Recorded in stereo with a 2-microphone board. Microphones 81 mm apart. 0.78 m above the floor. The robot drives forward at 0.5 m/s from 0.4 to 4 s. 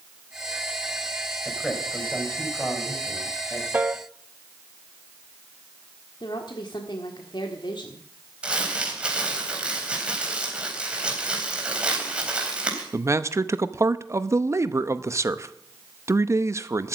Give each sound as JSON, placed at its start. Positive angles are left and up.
{"t": 1.4, "sound": "a man speaking", "side_deg": 5, "distance_m": 4.0}
{"t": 3.7, "sound": "a piano", "side_deg": -20, "distance_m": 0.6}
{"t": 6.2, "sound": "a woman speaking", "side_deg": 65, "distance_m": 1.6}
{"t": 8.4, "sound": "crumpling", "side_deg": -10, "distance_m": 3.5}
{"t": 12.9, "sound": "a man speaking", "side_deg": -35, "distance_m": 0.8}